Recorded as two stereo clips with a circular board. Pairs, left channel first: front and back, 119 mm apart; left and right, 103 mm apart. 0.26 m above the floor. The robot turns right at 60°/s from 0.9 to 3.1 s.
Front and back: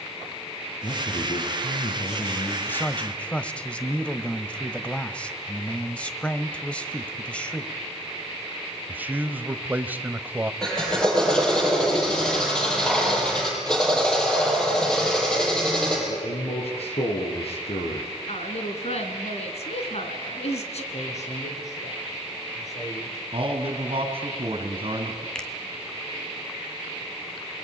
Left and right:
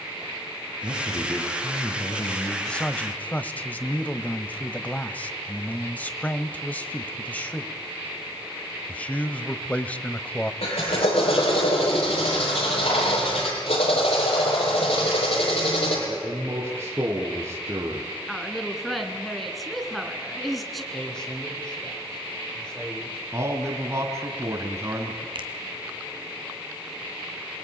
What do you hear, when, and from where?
0.8 s a man speaking: 60° right, 6 m; by 2.6 s 40° left, 6 m
2.7 s a man speaking: 30° left, 1.1 m; by 7.7 s 55° left, 1.1 m
8.9 s a man speaking: 135° left, 0.9 m
10.6 s a drill: 85° left, 7.5 m
16.1 s a man speaking: 30° right, 4 m
18.3 s a woman speaking: straight ahead, 3 m
20.9 s a man speaking: 10° left, 7.5 m
23.3 s a man speaking: 150° right, 3 m
25.4 s a finger snap: 80° right, 2 m